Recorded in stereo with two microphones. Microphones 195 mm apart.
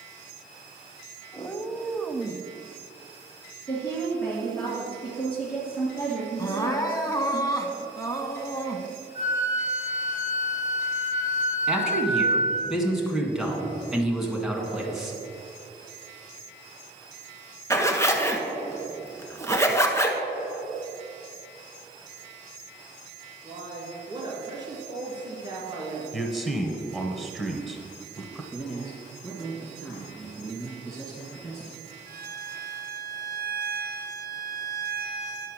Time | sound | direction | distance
1.3 | a cat meowing | 20° left (ahead or behind) | 0.7 m
3.7 | a woman speaking | 10° left (ahead or behind) | 3 m
6.4 | crying | 20° left (ahead or behind) | 1.3 m
9.2 | a flute | 30° right (ahead or behind) | 2.5 m
11.7 | a man speaking | centre (ahead or behind) | 1.8 m
17.7 | a zipper | 15° left (ahead or behind) | 1.0 m
23.4 | a man speaking | 20° right (ahead or behind) | 3 m
26.1 | a man speaking | centre (ahead or behind) | 1.0 m
28.5 | a man speaking | centre (ahead or behind) | 2.5 m
32.1 | a violin | 60° right (ahead or behind) | 3 m